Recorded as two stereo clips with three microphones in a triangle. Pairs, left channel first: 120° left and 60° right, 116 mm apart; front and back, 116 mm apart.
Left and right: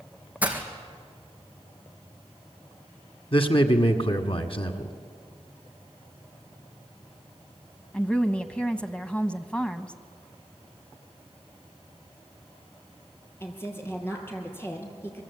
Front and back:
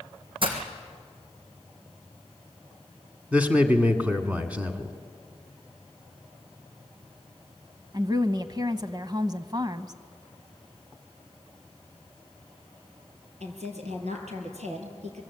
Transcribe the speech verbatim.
This may be made clear by example. And ruin the appearance of their homes and farms. And since it had not turned its head, he could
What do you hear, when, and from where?
0.4 s breaking glass: 140° right, 3 m
3.3 s a man speaking: 105° left, 1.8 m
7.9 s a woman speaking: 165° right, 1.2 m
13.4 s a woman speaking: 170° right, 4.5 m